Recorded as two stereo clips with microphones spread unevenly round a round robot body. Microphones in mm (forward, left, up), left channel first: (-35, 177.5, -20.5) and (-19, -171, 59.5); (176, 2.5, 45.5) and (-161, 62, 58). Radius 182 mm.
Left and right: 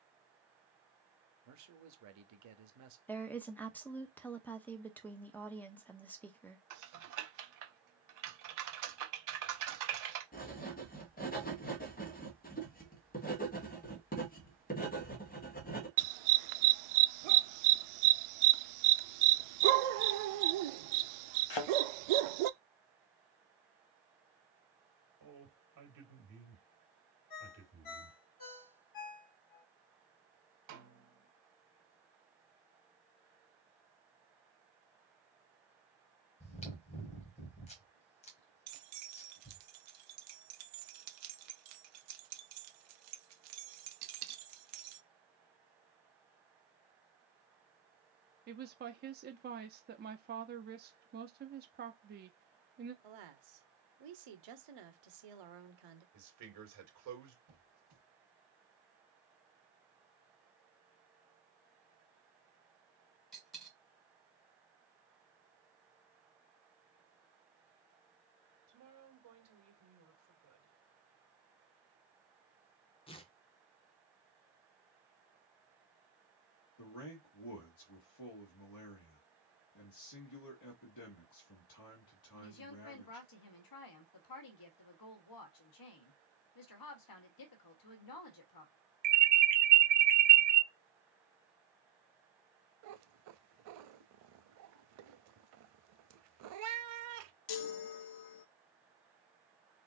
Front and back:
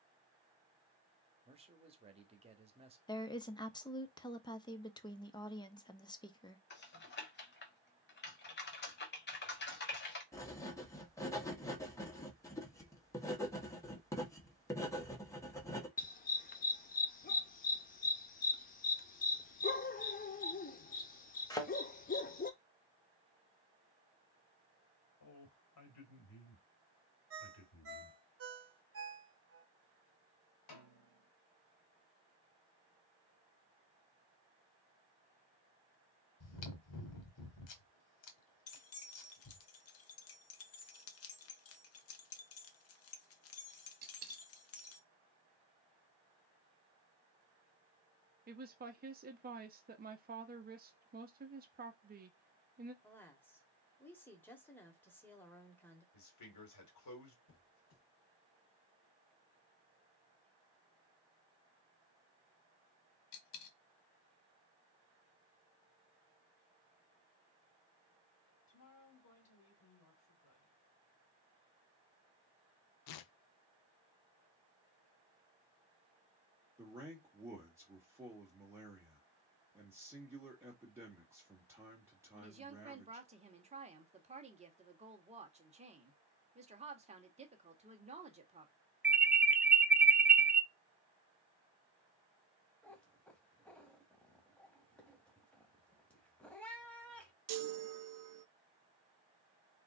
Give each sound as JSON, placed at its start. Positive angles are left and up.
{"t": 1.4, "sound": "a man speaking", "azimuth_deg": -120, "distance_m": 1.1}
{"t": 3.1, "sound": "a woman speaking", "azimuth_deg": 45, "distance_m": 0.8}
{"t": 6.7, "sound": "typing on a keyboard", "azimuth_deg": -55, "distance_m": 1.3}
{"t": 10.3, "sound": "writing", "azimuth_deg": 65, "distance_m": 1.5}
{"t": 16.0, "sound": "a dog barking", "azimuth_deg": -80, "distance_m": 0.6}
{"t": 21.5, "sound": "a thud", "azimuth_deg": 70, "distance_m": 1.2}
{"t": 25.2, "sound": "a man speaking", "azimuth_deg": -45, "distance_m": 2.5}
{"t": 27.3, "sound": "a ringtone", "azimuth_deg": 120, "distance_m": 1.6}
{"t": 30.7, "sound": "a snare drum", "azimuth_deg": -45, "distance_m": 2.5}
{"t": 36.4, "sound": "chewing", "azimuth_deg": 25, "distance_m": 1.4}
{"t": 38.7, "sound": "keys jangling", "azimuth_deg": -40, "distance_m": 0.9}
{"t": 44.0, "sound": "a dropped coin", "azimuth_deg": -125, "distance_m": 0.7}
{"t": 48.5, "sound": "a woman speaking", "azimuth_deg": -150, "distance_m": 0.7}
{"t": 53.0, "sound": "a woman speaking", "azimuth_deg": -95, "distance_m": 1.4}
{"t": 56.1, "sound": "a man speaking", "azimuth_deg": -40, "distance_m": 2.5}
{"t": 57.5, "sound": "a squeak", "azimuth_deg": -60, "distance_m": 1.7}
{"t": 63.3, "sound": "a dropped coin", "azimuth_deg": 0, "distance_m": 1.3}
{"t": 68.7, "sound": "a woman speaking", "azimuth_deg": -40, "distance_m": 2.5}
{"t": 73.1, "sound": "tearing paper", "azimuth_deg": 20, "distance_m": 0.6}
{"t": 76.8, "sound": "a man speaking", "azimuth_deg": 85, "distance_m": 1.6}
{"t": 82.3, "sound": "a woman speaking", "azimuth_deg": 100, "distance_m": 1.4}
{"t": 89.0, "sound": "an alarm", "azimuth_deg": -105, "distance_m": 1.1}
{"t": 92.8, "sound": "a cat meowing", "azimuth_deg": -100, "distance_m": 0.6}
{"t": 97.5, "sound": "a chime", "azimuth_deg": 125, "distance_m": 0.6}